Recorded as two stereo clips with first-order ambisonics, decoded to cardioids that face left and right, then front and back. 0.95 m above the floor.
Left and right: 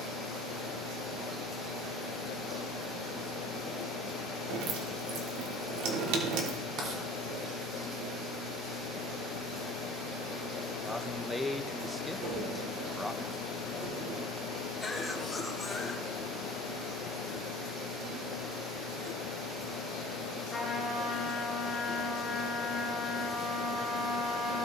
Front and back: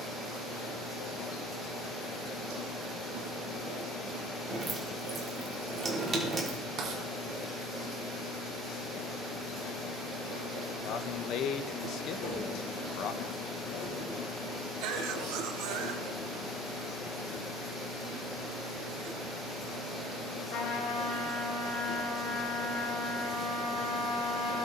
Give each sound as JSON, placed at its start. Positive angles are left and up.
{"t": 4.5, "sound": "dripping", "azimuth_deg": -105, "distance_m": 1.6}
{"t": 6.8, "sound": "writing", "azimuth_deg": -135, "distance_m": 2.0}
{"t": 10.8, "sound": "a man speaking", "azimuth_deg": 0, "distance_m": 0.6}
{"t": 12.2, "sound": "tapping", "azimuth_deg": -40, "distance_m": 3.5}
{"t": 14.8, "sound": "a cough", "azimuth_deg": 170, "distance_m": 1.3}
{"t": 20.5, "sound": "a trumpet", "azimuth_deg": 5, "distance_m": 2.5}